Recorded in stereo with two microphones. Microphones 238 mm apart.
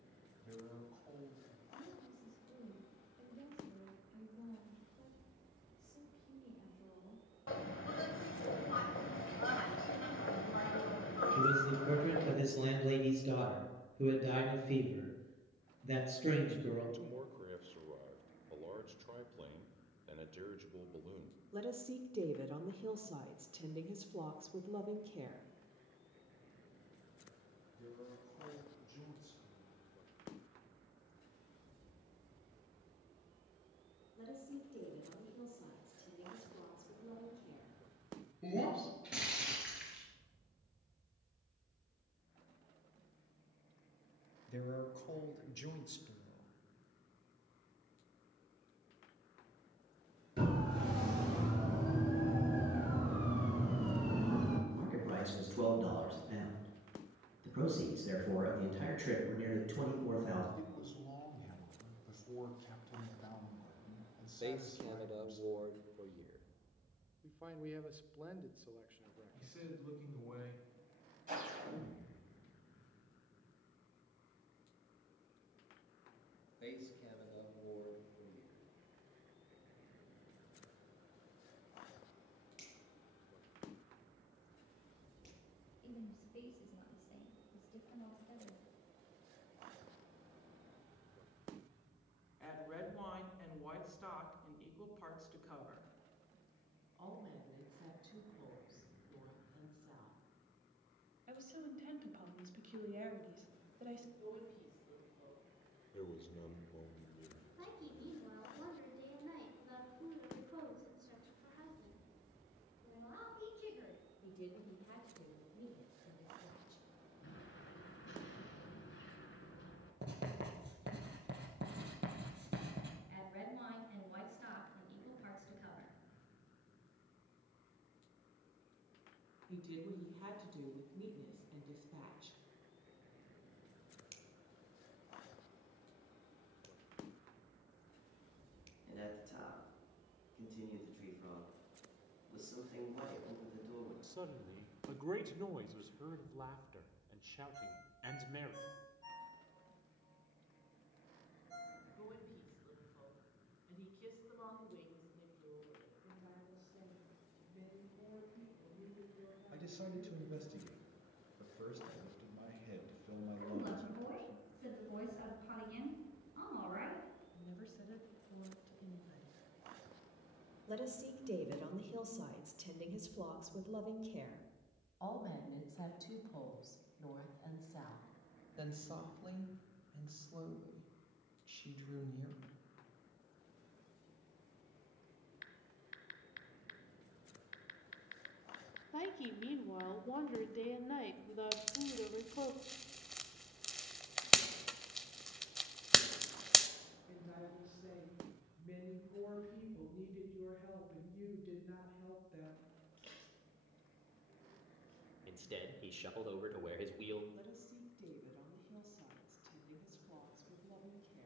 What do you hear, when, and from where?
0.4 s a man speaking: 5° right (ahead or behind), 2.5 m
1.7 s a woman speaking: 5° left (ahead or behind), 8.5 m
7.5 s a bird: 60° left (ahead or behind), 1.1 m
11.3 s a man speaking: 30° right (ahead or behind), 8.5 m
16.9 s a man speaking: 25° right (ahead or behind), 1.1 m
21.5 s a woman speaking: 25° right (ahead or behind), 0.8 m
27.7 s a man speaking: 15° left (ahead or behind), 6 m
34.2 s a woman speaking: 25° left (ahead or behind), 4 m
38.4 s breaking glass: 5° right (ahead or behind), 4 m
44.5 s a man speaking: 50° left (ahead or behind), 1.6 m
50.4 s a siren: 20° right (ahead or behind), 7.5 m; by 54.6 s 5° left (ahead or behind), 5.5 m
54.7 s a man speaking: 30° right (ahead or behind), 4 m
60.5 s a man speaking: 20° left (ahead or behind), 2.5 m
64.4 s a man speaking: 25° right (ahead or behind), 0.8 m
67.2 s a man speaking: 5° right (ahead or behind), 0.8 m
69.3 s a man speaking: 5° right (ahead or behind), 3.5 m
71.3 s a whoosh: 35° right (ahead or behind), 2.5 m
76.6 s a man speaking: 50° left (ahead or behind), 2.5 m
82.6 s a finger snap: centre (ahead or behind), 9 m
85.8 s a woman speaking: 35° left (ahead or behind), 1.6 m
92.4 s a woman speaking: centre (ahead or behind), 3.5 m
97.0 s a woman speaking: 20° right (ahead or behind), 4.5 m
101.3 s a woman speaking: 35° right (ahead or behind), 2 m
104.2 s a woman speaking: 25° right (ahead or behind), 8 m
105.9 s a man speaking: 25° left (ahead or behind), 1.3 m
107.6 s a woman speaking: 15° right (ahead or behind), 5 m
112.8 s a woman speaking: 10° right (ahead or behind), 6.5 m
114.2 s a woman speaking: 55° left (ahead or behind), 2.0 m
117.2 s an explosion: 55° left (ahead or behind), 1.9 m
120.0 s writing: 50° right (ahead or behind), 2.5 m
123.1 s a woman speaking: 50° right (ahead or behind), 4 m
129.5 s a woman speaking: 25° right (ahead or behind), 3.5 m
134.1 s a finger snap: 25° right (ahead or behind), 1.3 m
138.9 s a man speaking: 35° right (ahead or behind), 4.5 m
144.0 s a man speaking: 20° right (ahead or behind), 1.0 m
147.5 s a ringtone: 15° right (ahead or behind), 5 m
152.0 s a woman speaking: 5° left (ahead or behind), 4 m
156.0 s a woman speaking: 15° right (ahead or behind), 6 m
159.5 s a man speaking: 60° right (ahead or behind), 2 m
163.4 s a woman speaking: 45° right (ahead or behind), 4.5 m
167.3 s a woman speaking: 65° left (ahead or behind), 2 m
170.7 s a woman speaking: 30° right (ahead or behind), 1.6 m
175.0 s a woman speaking: 15° left (ahead or behind), 2 m
178.6 s a woman speaking: 25° right (ahead or behind), 1.9 m
185.4 s typing on a keyboard: 35° left (ahead or behind), 0.8 m
188.9 s a woman speaking: 30° left (ahead or behind), 0.8 m
191.5 s a pop: centre (ahead or behind), 0.7 m
197.1 s a woman speaking: 5° right (ahead or behind), 6 m
203.0 s dishes clattering: 10° left (ahead or behind), 6.5 m
205.3 s a man speaking: 25° right (ahead or behind), 1.0 m
207.3 s a woman speaking: 25° right (ahead or behind), 3 m